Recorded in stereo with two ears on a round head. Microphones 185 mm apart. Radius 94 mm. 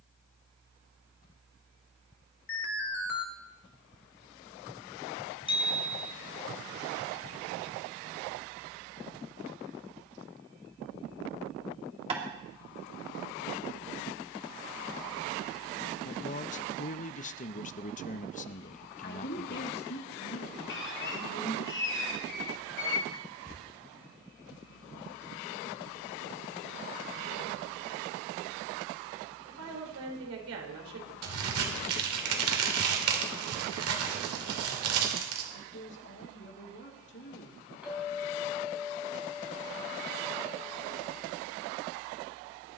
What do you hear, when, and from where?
2.5 s an alarm: 50° left (ahead or behind), 1.7 m
5.5 s a bicycle bell: 25° left (ahead or behind), 3.5 m
12.1 s tapping: 25° right (ahead or behind), 2 m
16.1 s a man speaking: 35° left (ahead or behind), 0.6 m
19.0 s a woman speaking: 50° left (ahead or behind), 2.0 m
20.7 s a squeak: 65° left (ahead or behind), 3 m
23.5 s tearing paper: 45° left (ahead or behind), 5 m
29.5 s a woman speaking: 75° right (ahead or behind), 4 m
31.2 s a crack: 75° right (ahead or behind), 2.5 m
35.5 s a woman speaking: 55° left (ahead or behind), 2.5 m
37.8 s a clink: 5° right (ahead or behind), 5.5 m